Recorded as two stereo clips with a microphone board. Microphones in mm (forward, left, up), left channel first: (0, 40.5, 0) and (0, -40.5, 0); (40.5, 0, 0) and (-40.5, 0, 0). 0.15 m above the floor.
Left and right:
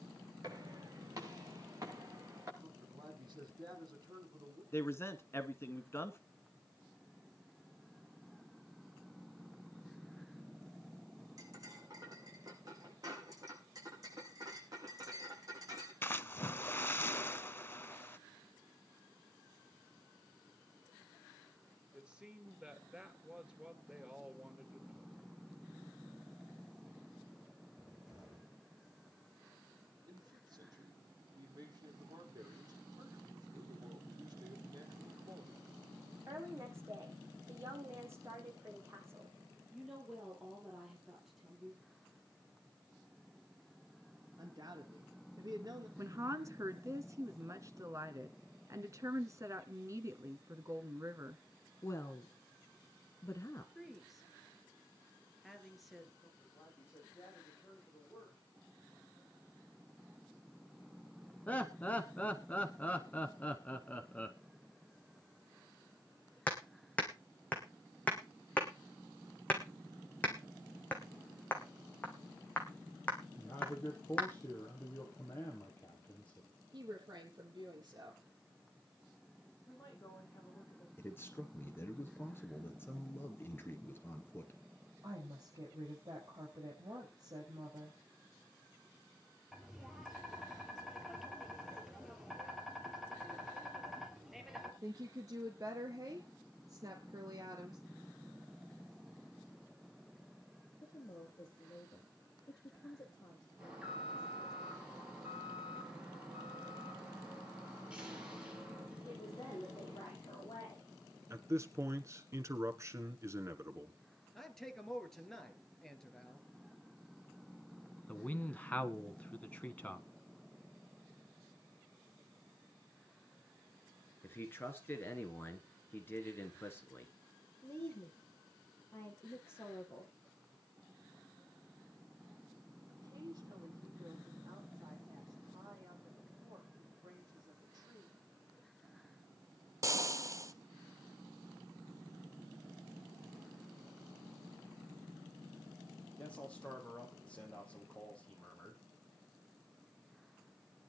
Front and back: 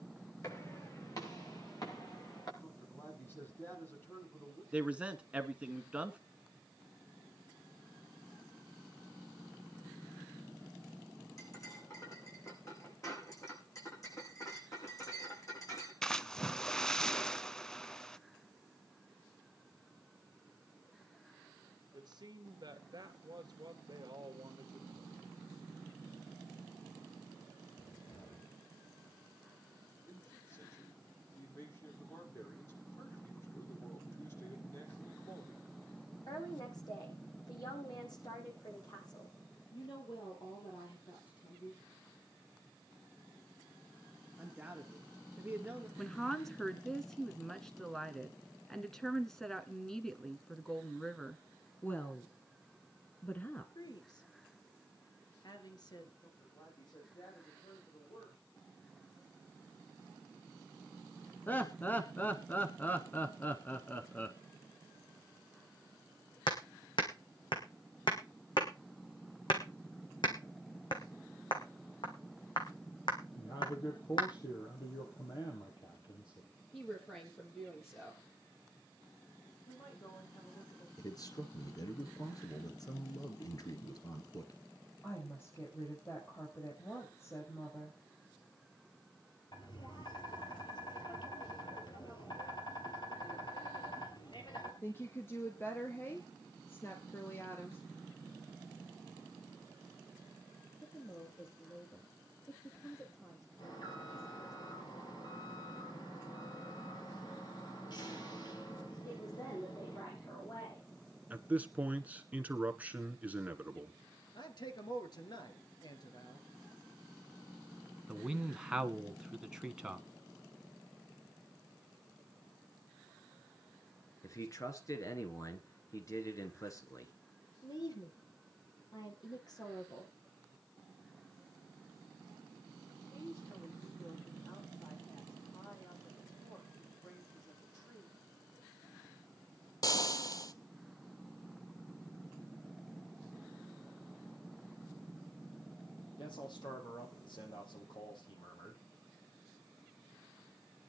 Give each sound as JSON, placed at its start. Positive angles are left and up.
{"t": 0.4, "sound": "footsteps", "azimuth_deg": -50, "distance_m": 7.5}
{"t": 2.6, "sound": "a man speaking", "azimuth_deg": -60, "distance_m": 6.0}
{"t": 4.7, "sound": "a man speaking", "azimuth_deg": 115, "distance_m": 1.4}
{"t": 11.4, "sound": "cutlery clinking", "azimuth_deg": -45, "distance_m": 6.0}
{"t": 16.0, "sound": "a splash", "azimuth_deg": 70, "distance_m": 0.5}
{"t": 21.9, "sound": "a man speaking", "azimuth_deg": -165, "distance_m": 2.0}
{"t": 27.8, "sound": "a cupboard door", "azimuth_deg": -10, "distance_m": 5.0}
{"t": 30.1, "sound": "a man speaking", "azimuth_deg": -55, "distance_m": 5.5}
{"t": 36.3, "sound": "a woman speaking", "azimuth_deg": -35, "distance_m": 6.0}
{"t": 39.7, "sound": "a woman speaking", "azimuth_deg": -5, "distance_m": 4.5}
{"t": 44.4, "sound": "a man speaking", "azimuth_deg": -100, "distance_m": 2.5}
{"t": 46.0, "sound": "a woman speaking", "azimuth_deg": -80, "distance_m": 1.8}
{"t": 51.8, "sound": "a woman speaking", "azimuth_deg": 60, "distance_m": 1.4}
{"t": 53.8, "sound": "a woman speaking", "azimuth_deg": 0, "distance_m": 3.0}
{"t": 56.2, "sound": "a man speaking", "azimuth_deg": 35, "distance_m": 9.0}
{"t": 61.5, "sound": "laughter", "azimuth_deg": 40, "distance_m": 1.2}
{"t": 66.5, "sound": "hammering", "azimuth_deg": 15, "distance_m": 3.0}
{"t": 73.3, "sound": "a man speaking", "azimuth_deg": 25, "distance_m": 4.0}
{"t": 76.7, "sound": "a woman speaking", "azimuth_deg": -60, "distance_m": 3.5}
{"t": 79.7, "sound": "a woman speaking", "azimuth_deg": 25, "distance_m": 10.0}
{"t": 81.0, "sound": "a man speaking", "azimuth_deg": 30, "distance_m": 2.0}
{"t": 85.0, "sound": "a woman speaking", "azimuth_deg": -60, "distance_m": 6.0}
{"t": 89.5, "sound": "tapping", "azimuth_deg": -5, "distance_m": 3.0}
{"t": 94.8, "sound": "a woman speaking", "azimuth_deg": -55, "distance_m": 2.0}
{"t": 100.8, "sound": "a woman speaking", "azimuth_deg": 50, "distance_m": 3.5}
{"t": 103.6, "sound": "an alarm", "azimuth_deg": -15, "distance_m": 5.5}
{"t": 109.0, "sound": "a woman speaking", "azimuth_deg": 45, "distance_m": 7.0}
{"t": 111.3, "sound": "a man speaking", "azimuth_deg": -120, "distance_m": 1.7}
{"t": 114.3, "sound": "a man speaking", "azimuth_deg": 5, "distance_m": 2.0}
{"t": 118.1, "sound": "a man speaking", "azimuth_deg": 115, "distance_m": 1.1}
{"t": 124.2, "sound": "a man speaking", "azimuth_deg": 35, "distance_m": 2.0}
{"t": 127.6, "sound": "a woman speaking", "azimuth_deg": 30, "distance_m": 4.0}
{"t": 132.9, "sound": "a woman speaking", "azimuth_deg": -50, "distance_m": 6.0}
{"t": 139.8, "sound": "frying", "azimuth_deg": -40, "distance_m": 0.8}
{"t": 146.2, "sound": "a man speaking", "azimuth_deg": 15, "distance_m": 5.0}